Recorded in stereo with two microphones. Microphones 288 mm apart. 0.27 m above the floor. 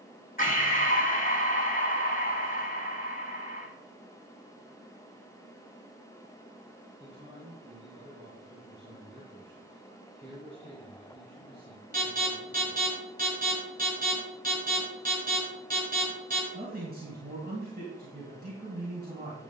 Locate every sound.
0.4 s breathing: 30° left (ahead or behind), 2 m
7.0 s a man speaking: 20° right (ahead or behind), 2.5 m
11.9 s an alarm: 35° right (ahead or behind), 5 m
16.5 s a man speaking: 35° right (ahead or behind), 2 m